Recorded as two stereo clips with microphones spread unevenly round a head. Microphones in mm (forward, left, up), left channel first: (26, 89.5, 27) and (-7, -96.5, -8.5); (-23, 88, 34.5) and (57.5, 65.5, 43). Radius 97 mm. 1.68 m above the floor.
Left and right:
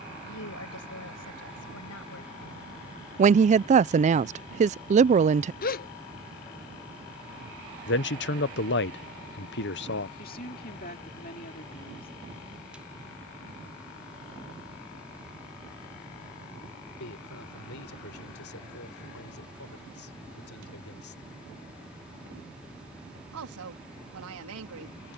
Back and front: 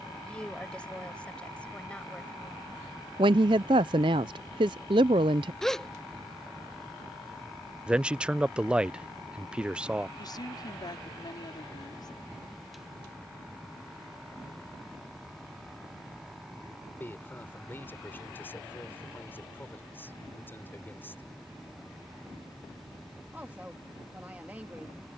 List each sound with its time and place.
0.2 s a woman speaking: 85° left; by 3.0 s 90° left
3.2 s a woman speaking: 45° right
5.6 s a gasp: 75° left
7.9 s a man speaking: 60° left
10.2 s a woman speaking: 125° left
17.0 s a man speaking: 100° left
23.3 s a woman speaking: 95° right